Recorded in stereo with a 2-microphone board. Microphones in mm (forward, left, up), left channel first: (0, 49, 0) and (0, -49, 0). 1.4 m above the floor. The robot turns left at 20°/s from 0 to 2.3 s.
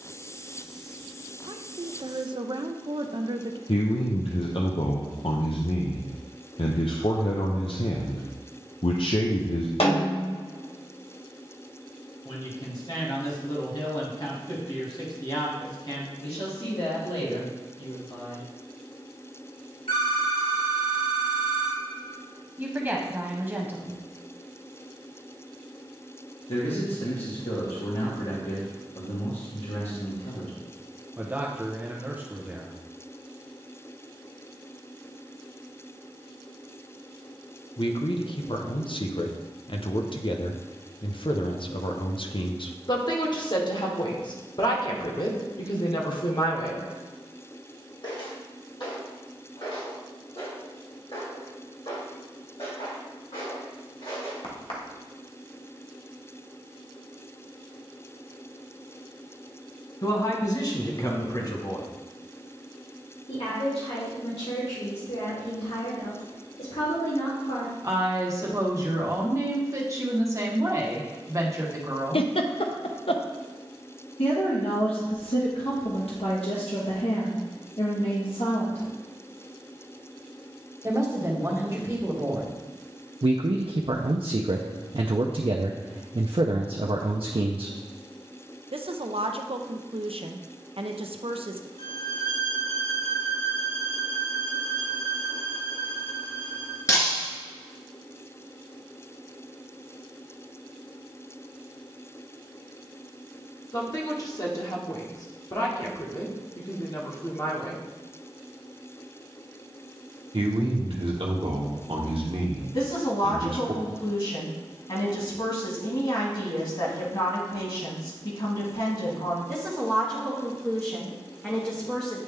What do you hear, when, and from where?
1.4 s a woman speaking: 55° right (ahead or behind), 0.5 m; by 3.6 s 50° right (ahead or behind), 0.5 m
3.7 s a man speaking: 65° left (ahead or behind), 0.6 m
9.8 s a snare drum: 75° left (ahead or behind), 1.4 m
12.2 s a man speaking: 45° left (ahead or behind), 2.5 m
16.2 s a woman speaking: 85° left, 2.5 m
19.9 s a phone ringing: 80° left, 2.5 m
22.6 s a woman speaking: 20° right (ahead or behind), 1.0 m
26.5 s a man speaking: 85° left, 1.6 m
31.2 s a man speaking: 20° right (ahead or behind), 0.7 m
37.8 s a man speaking: 60° left (ahead or behind), 0.7 m
42.9 s a woman speaking: 50° left (ahead or behind), 1.2 m
48.0 s footsteps: 50° left (ahead or behind), 2 m; by 54.3 s 70° left (ahead or behind), 5.5 m
54.4 s a crack: 60° left (ahead or behind), 1.4 m
60.0 s a man speaking: 35° left (ahead or behind), 1.3 m
63.3 s a woman speaking: 85° left, 2.5 m
67.8 s a woman speaking: 30° right (ahead or behind), 1.3 m
72.1 s a giggle: 65° left (ahead or behind), 0.6 m
74.2 s a woman speaking: 75° left (ahead or behind), 1.5 m
80.8 s a woman speaking: 25° right (ahead or behind), 1.7 m
83.2 s a man speaking: 70° right (ahead or behind), 0.5 m
88.7 s a woman speaking: 70° right (ahead or behind), 0.6 m
91.8 s a violin: 75° left (ahead or behind), 1.9 m
96.9 s breaking glass: 30° left (ahead or behind), 1.5 m
103.7 s a woman speaking: 35° left (ahead or behind), 0.9 m
110.3 s a man speaking: 65° right (ahead or behind), 1.0 m
112.7 s a woman speaking: 55° left (ahead or behind), 1.9 m
119.5 s a woman speaking: 10° left (ahead or behind), 1.4 m